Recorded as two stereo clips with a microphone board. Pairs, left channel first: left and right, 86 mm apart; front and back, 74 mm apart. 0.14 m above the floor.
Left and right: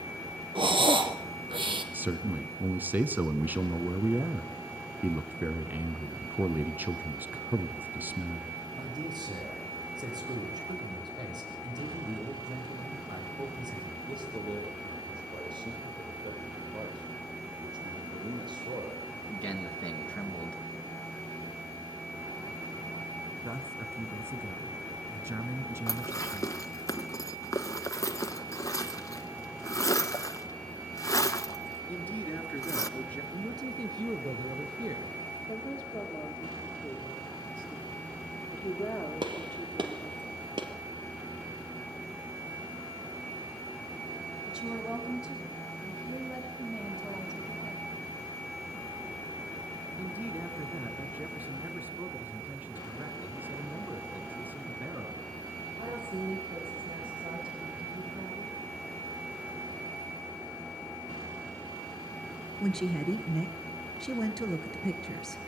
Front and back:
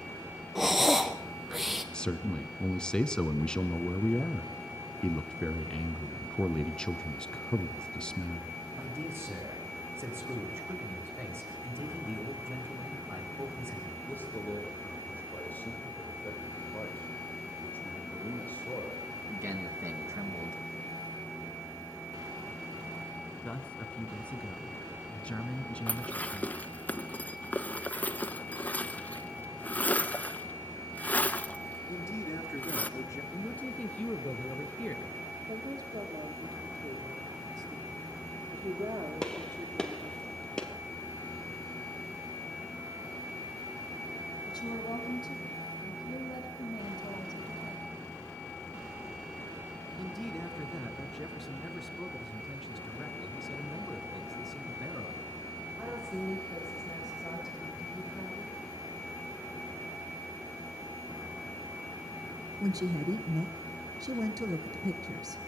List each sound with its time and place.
0.6 s breathing: 95° right, 2 m
1.9 s a man speaking: 60° right, 1.2 m
8.8 s a man speaking: 125° right, 7 m
14.1 s a man speaking: 65° right, 7 m
19.3 s a man speaking: 160° left, 2.5 m
23.4 s a man speaking: 60° right, 1.8 m
25.9 s dishes clattering: 60° left, 1.1 m
31.9 s a man speaking: 25° left, 2 m
33.3 s a man speaking: 65° right, 2 m
35.5 s a woman speaking: 165° left, 4 m
39.2 s a gunshot: 80° right, 2.5 m
44.5 s a woman speaking: 10° right, 5.5 m
50.0 s a man speaking: 85° right, 1.1 m
55.8 s a woman speaking: 95° right, 6.5 m
62.6 s a woman speaking: 175° left, 2 m